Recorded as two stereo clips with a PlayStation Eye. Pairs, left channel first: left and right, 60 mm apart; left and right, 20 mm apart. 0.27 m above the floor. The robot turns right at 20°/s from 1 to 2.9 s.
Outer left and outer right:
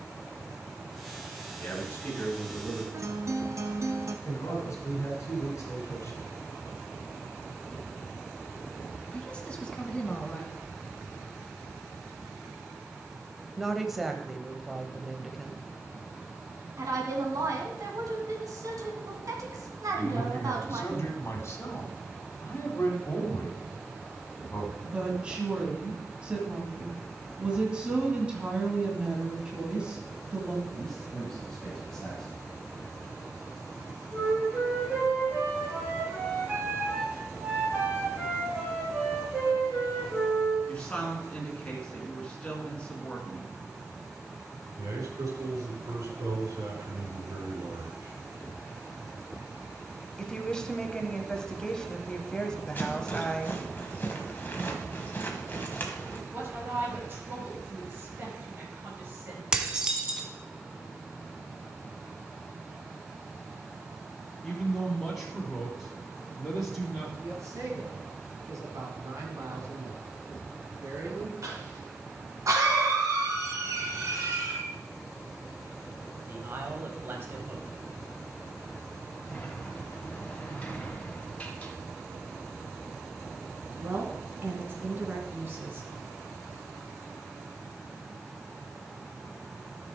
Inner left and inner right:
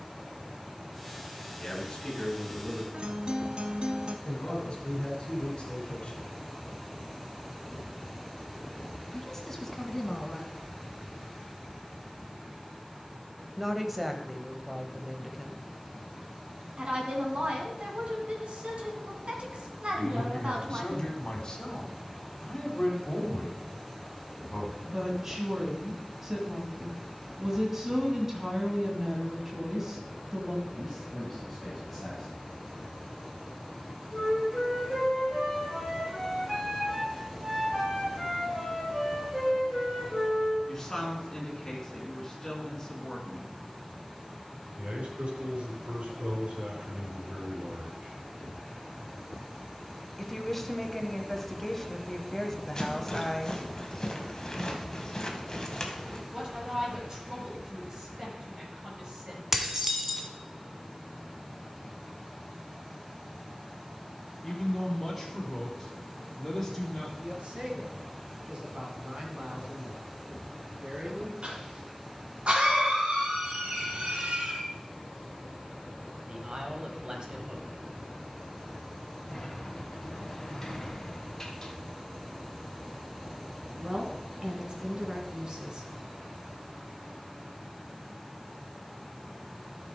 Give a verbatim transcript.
The average speaker was a little... In August, we had two weeks vacation. I guess this was covered in all right. Not exactly, replied the mendicant. Had I been a lion, there would have been a certain prophetic splendor about my... subject myself. I have read over it. Oh. But surely, said Matthew, was it so entirely a matter of choice? The one piece moves in space with Saxon. Your silence indicates that you were still insubordinate. The ice crystals the first stones afternoon were very large. If you wish to make any investigation of the affairs of the house, I... What had I but trouble to expect when I condescended? Even though much provoked, let us do nothing. The Otsego is about nine miles in length. Very loose. The Isle of Laxophobia. Well, and its indirect uses.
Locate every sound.
1.6 s a man speaking: 40° left (ahead or behind), 2.5 m; by 2.8 s 15° left (ahead or behind), 2.5 m
2.9 s a guitar: 55° right (ahead or behind), 1.0 m
4.2 s a man speaking: 45° left (ahead or behind), 2.5 m
9.1 s a man speaking: 20° left (ahead or behind), 2.5 m
13.6 s a woman speaking: 5° right (ahead or behind), 1.0 m
16.8 s a woman speaking: 65° right (ahead or behind), 2.5 m
20.0 s a man speaking: 45° left (ahead or behind), 2 m
24.8 s a woman speaking: 15° right (ahead or behind), 2 m
30.6 s a man speaking: 10° left (ahead or behind), 3 m
34.1 s a flute: 20° right (ahead or behind), 5.5 m
40.7 s a woman speaking: 20° left (ahead or behind), 3 m
44.8 s a man speaking: 70° right (ahead or behind), 4 m
50.2 s a woman speaking: 15° left (ahead or behind), 1.3 m
52.8 s a rattle: 30° left (ahead or behind), 1.6 m
56.3 s a woman speaking: 35° right (ahead or behind), 6 m
59.5 s dishes clattering: 15° right (ahead or behind), 1.4 m
64.4 s a man speaking: centre (ahead or behind), 2.5 m
67.2 s a man speaking: 60° right (ahead or behind), 3 m
71.4 s a cough: 60° right (ahead or behind), 2 m
76.3 s a man speaking: 35° right (ahead or behind), 1.8 m
79.3 s a sliding door: 25° left (ahead or behind), 1.6 m
83.8 s a woman speaking: 35° right (ahead or behind), 2.5 m